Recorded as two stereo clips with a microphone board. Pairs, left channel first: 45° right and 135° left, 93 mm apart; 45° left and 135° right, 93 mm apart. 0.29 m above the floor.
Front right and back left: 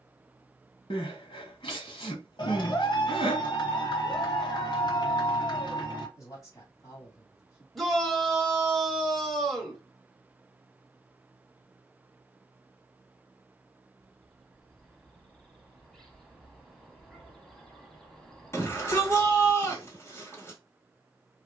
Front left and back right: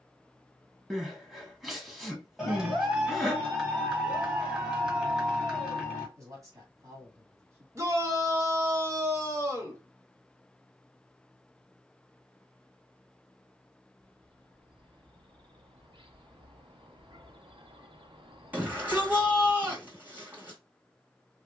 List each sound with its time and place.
0.9 s crying: 45° right, 1.0 m
2.4 s a clap: 50° right, 1.4 m
6.2 s a man speaking: 90° right, 2 m
7.8 s a shout: 130° right, 1.1 m
14.0 s a bird: 130° right, 0.9 m
18.5 s a shout: 80° right, 1.7 m